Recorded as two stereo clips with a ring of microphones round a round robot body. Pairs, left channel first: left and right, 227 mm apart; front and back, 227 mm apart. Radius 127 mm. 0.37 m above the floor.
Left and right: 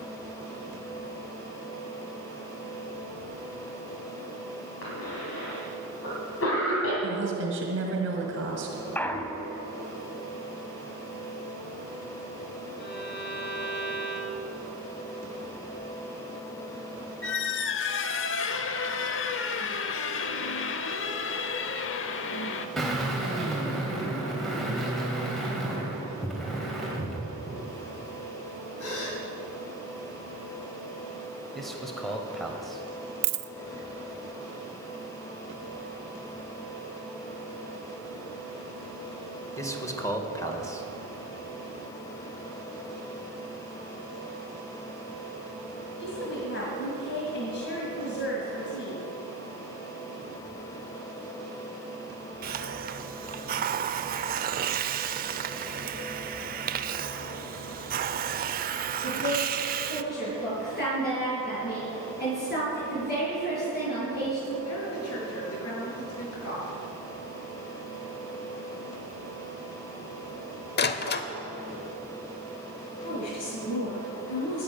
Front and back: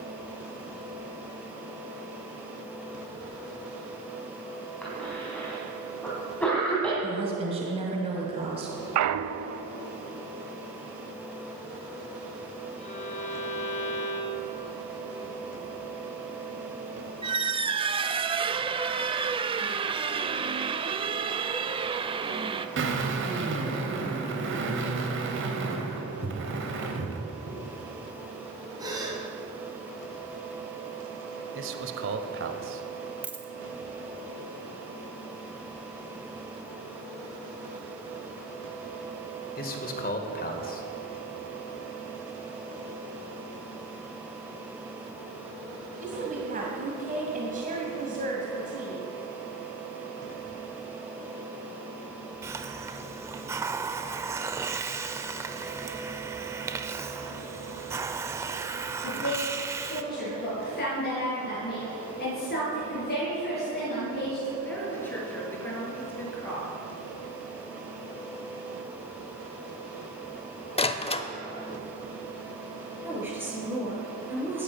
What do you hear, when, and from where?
4.8 s a cough: 85° left, 3.5 m
7.0 s a woman speaking: 115° right, 3 m
8.9 s a clunk: 175° left, 0.6 m
12.8 s a violin: 55° left, 2 m
17.2 s a squeak: 115° left, 0.7 m
22.8 s a drill: straight behind, 2.5 m
28.8 s a gasp: 110° left, 3.5 m
31.6 s a man speaking: straight behind, 1.4 m
33.2 s a dropped coin: 95° right, 0.5 m
39.6 s a man speaking: 20° left, 1.8 m
46.0 s a woman speaking: 130° left, 2.5 m
52.4 s a hiss: 110° right, 0.6 m
59.0 s a woman speaking: 45° left, 6 m
64.6 s a woman speaking: 80° left, 6 m
70.8 s a door slam: 60° left, 0.9 m
73.0 s a woman speaking: 100° left, 6 m